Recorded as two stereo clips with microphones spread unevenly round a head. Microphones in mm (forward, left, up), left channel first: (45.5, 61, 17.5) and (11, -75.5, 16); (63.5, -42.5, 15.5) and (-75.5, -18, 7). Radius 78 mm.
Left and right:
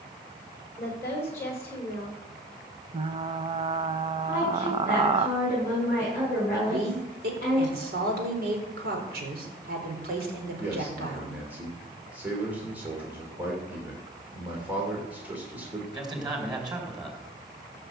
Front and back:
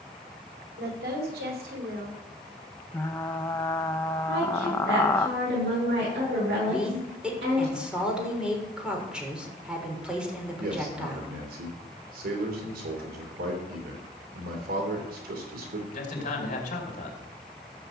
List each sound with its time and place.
0.8 s a woman speaking: 150° left, 4 m
2.9 s frying: 80° right, 0.8 m
4.3 s a woman speaking: 150° left, 9 m
6.7 s a woman speaking: 105° right, 4 m
10.6 s a man speaking: 175° left, 3 m
15.9 s a man speaking: 45° right, 4.5 m